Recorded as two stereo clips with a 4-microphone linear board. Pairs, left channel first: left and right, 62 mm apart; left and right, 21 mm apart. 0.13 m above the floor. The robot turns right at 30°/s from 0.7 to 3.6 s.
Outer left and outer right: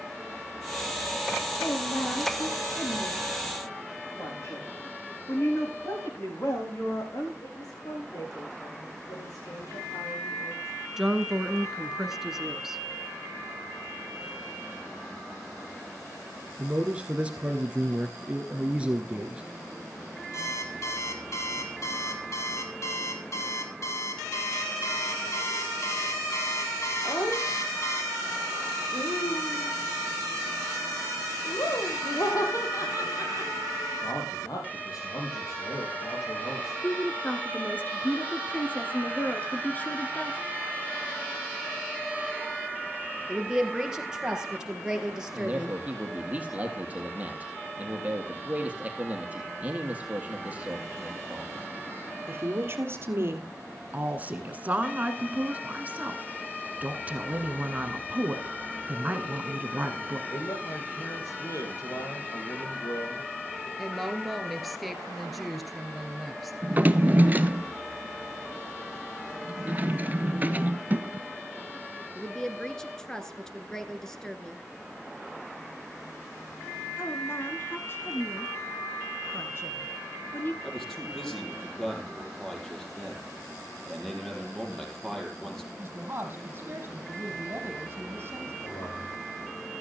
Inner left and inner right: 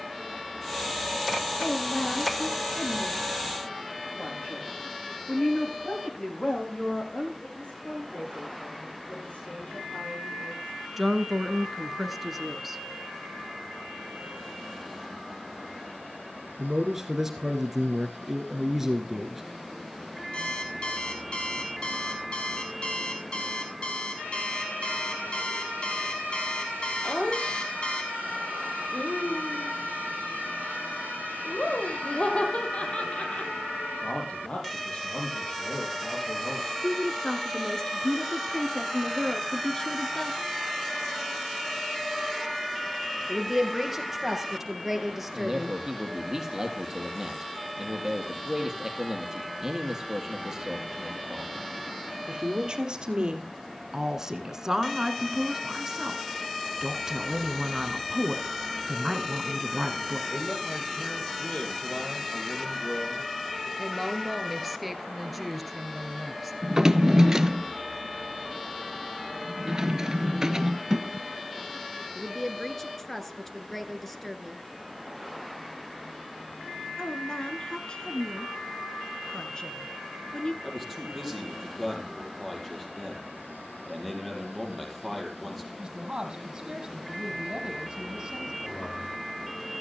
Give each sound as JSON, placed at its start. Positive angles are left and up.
{"t": 1.6, "sound": "a woman speaking", "azimuth_deg": 75, "distance_m": 8.0}
{"t": 7.4, "sound": "a woman speaking", "side_deg": 75, "distance_m": 9.0}
{"t": 11.0, "sound": "a woman speaking", "side_deg": -5, "distance_m": 1.3}
{"t": 16.6, "sound": "a man speaking", "side_deg": -15, "distance_m": 1.7}
{"t": 20.3, "sound": "an alarm clock", "side_deg": 50, "distance_m": 2.5}
{"t": 27.0, "sound": "laughter", "side_deg": 65, "distance_m": 4.0}
{"t": 34.0, "sound": "a man speaking", "side_deg": 70, "distance_m": 4.5}
{"t": 36.8, "sound": "a woman speaking", "side_deg": 30, "distance_m": 1.7}
{"t": 43.3, "sound": "a woman speaking", "side_deg": -10, "distance_m": 3.0}
{"t": 45.3, "sound": "a man speaking", "side_deg": -20, "distance_m": 3.5}
{"t": 52.3, "sound": "a woman speaking", "side_deg": -35, "distance_m": 3.0}
{"t": 53.9, "sound": "a woman speaking", "side_deg": -25, "distance_m": 1.6}
{"t": 60.3, "sound": "a man speaking", "side_deg": 65, "distance_m": 3.5}
{"t": 63.8, "sound": "a woman speaking", "side_deg": 0, "distance_m": 2.5}
{"t": 66.6, "sound": "a drawer", "side_deg": -30, "distance_m": 0.7}
{"t": 72.2, "sound": "a woman speaking", "side_deg": 10, "distance_m": 1.5}
{"t": 77.0, "sound": "a woman speaking", "side_deg": 40, "distance_m": 1.4}
{"t": 80.6, "sound": "a man speaking", "side_deg": 5, "distance_m": 5.0}
{"t": 85.8, "sound": "a woman speaking", "side_deg": -35, "distance_m": 4.0}
{"t": 88.6, "sound": "a man speaking", "side_deg": 65, "distance_m": 9.5}